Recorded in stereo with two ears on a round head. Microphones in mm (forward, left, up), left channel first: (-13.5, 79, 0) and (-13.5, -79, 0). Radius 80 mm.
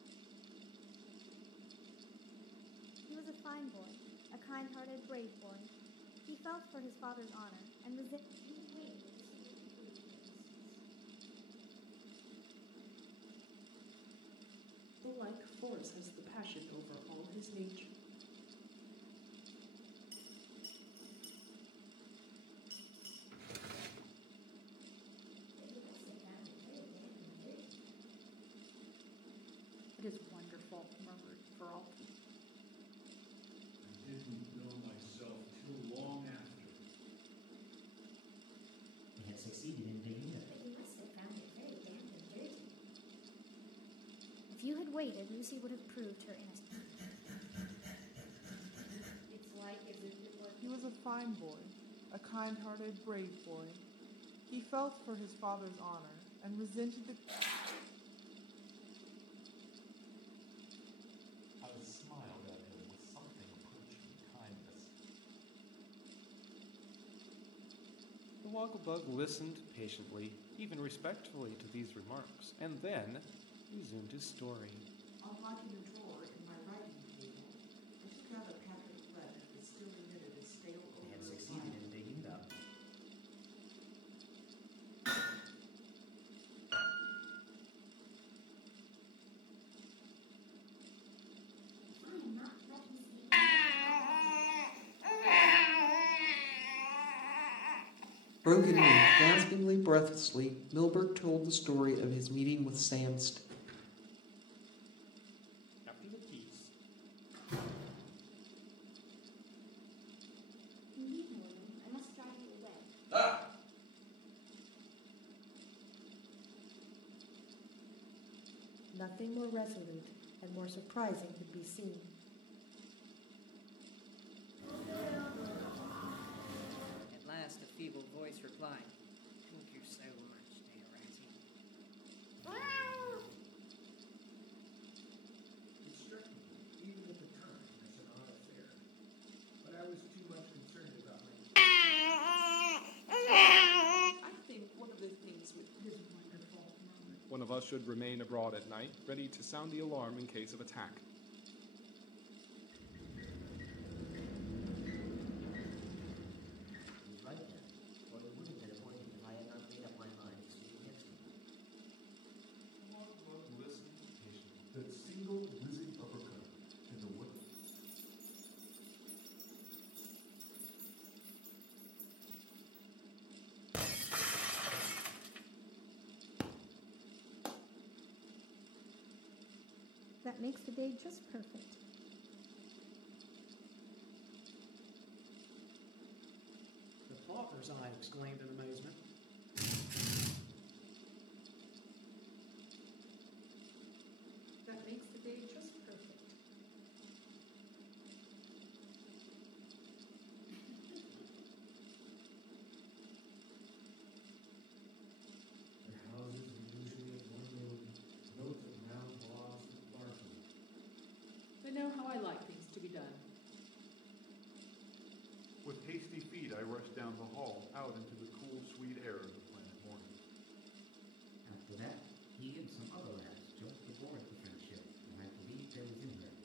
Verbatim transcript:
He was a fine boy, a kind-hearted, brave boy. He felt for his father's honor, and resisted. The like force has the passion over all his nature. It is wonderful, murmured Geralt. I didn't know myself till long after. He had succeeded in digging it. But he must have found it very damp and dirty. If you had waited, Lucy would have proved her innocence. It's like as if it was... He was a fine boy, a kind-hearted, brave boy. He felt for his father's honor, and resented the... I smiled at him with something approaching kindness. The Wogglebug listened patiently, even respectfully, to these remarks, and then resumed his story. Unlocking a drawer in my writing table, I took out a packet of lead that still emitted a stale odor. They had succeeded in digging it up. Brokenly, gaspingly, breathlessly, Milburn told the story of his meeting with Samst. After the peace. Indeed, William, I must drive you away. Ah! Nothing more resolute and more surprising could be seen. A feeble voice replied, "Thank you so much, dear Razzie." It struck me, even at the time, as an odd affair. But I was too much concerned about my... I think one of the things with this wonderful moment... One of us should remain abroad at night, ready to sound the alarm in case of attack. That single whizzing uppercut in the wood. That makes the day just perfect. The Faulkner's eye exclaimed in amazement. That makes the day just perfect. Their houses are usually of one room, built of round blocks with barking. They know how I like things to be done. With hasty feet, I rushed down the hall, out into the cool, sweet air of the planet morning. After that, he and some other lads jumped aboard the Friendship, and I believe there was in there.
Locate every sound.
3.1 s a woman speaking: 20° left (ahead or behind), 0.5 m
8.3 s a woman speaking: 35° right (ahead or behind), 6 m
15.0 s a woman speaking: 60° right (ahead or behind), 1.6 m
20.1 s a dropped coin: 55° right (ahead or behind), 4 m
23.3 s a drawer: 65° right (ahead or behind), 0.8 m
25.6 s a woman speaking: 55° right (ahead or behind), 5 m
30.0 s a woman speaking: 10° left (ahead or behind), 1.2 m
33.8 s a man speaking: 60° right (ahead or behind), 7.5 m
39.2 s a man speaking: 35° right (ahead or behind), 4.5 m
40.5 s a woman speaking: 70° right (ahead or behind), 4 m
44.5 s a woman speaking: 15° left (ahead or behind), 1.0 m
46.7 s breathing: 45° right (ahead or behind), 5.5 m
49.3 s a woman speaking: 45° right (ahead or behind), 3.5 m
50.6 s a woman speaking: 25° right (ahead or behind), 0.6 m
57.3 s a splash: 35° right (ahead or behind), 3 m
61.6 s a man speaking: 20° right (ahead or behind), 3.5 m
68.4 s a man speaking: 40° left (ahead or behind), 0.8 m
75.2 s a woman speaking: 80° right, 5 m
81.0 s a man speaking: 10° left (ahead or behind), 3.5 m
82.5 s a guitar: 65° right (ahead or behind), 3.5 m
85.0 s hammering: 80° right, 7.5 m
86.7 s a piano: 80° right, 3.5 m
91.9 s a woman speaking: 30° right (ahead or behind), 8.5 m
93.3 s a baby crying: 80° left, 1.7 m
98.5 s a woman speaking: 30° left (ahead or behind), 1.5 m
103.5 s a whoosh: 60° right (ahead or behind), 1.2 m
105.9 s a man speaking: 35° left (ahead or behind), 1.2 m
107.3 s a door slam: 85° right, 6 m
111.0 s a woman speaking: 30° right (ahead or behind), 1.7 m
113.1 s a shout: 30° right (ahead or behind), 4 m
118.9 s a woman speaking: 35° left (ahead or behind), 1.3 m
124.6 s a sneeze: 30° right (ahead or behind), 8 m
127.1 s a man speaking: 50° left (ahead or behind), 1.0 m
132.4 s a cat meowing: 10° left (ahead or behind), 1.7 m
135.8 s a man speaking: 70° right (ahead or behind), 8 m
141.6 s a baby crying: 45° left (ahead or behind), 0.5 m
144.2 s a woman speaking: 30° left (ahead or behind), 1.4 m
145.8 s a woman speaking: 20° right (ahead or behind), 6.5 m
147.3 s a man speaking: 15° left (ahead or behind), 0.6 m
152.7 s a sliding door: 35° left (ahead or behind), 4.5 m
157.0 s a man speaking: 10° left (ahead or behind), 6 m
162.8 s a man speaking: 50° left (ahead or behind), 3.5 m
164.7 s a man speaking: 15° right (ahead or behind), 4 m
167.3 s keys jangling: 85° right, 3.5 m
173.7 s breaking glass: 10° right (ahead or behind), 1.0 m
176.4 s an explosion: 5° right (ahead or behind), 0.8 m
180.2 s a woman speaking: 15° right (ahead or behind), 0.5 m
187.1 s a man speaking: 55° right (ahead or behind), 1.3 m
189.6 s a drill: 55° right (ahead or behind), 2.5 m
194.7 s a woman speaking: 55° right (ahead or behind), 2.5 m
200.5 s a giggle: 45° right (ahead or behind), 4.5 m
205.8 s a man speaking: 40° right (ahead or behind), 4.5 m
211.6 s a woman speaking: 30° left (ahead or behind), 1.3 m
215.7 s a man speaking: 10° left (ahead or behind), 2 m
221.4 s a man speaking: 85° right, 5 m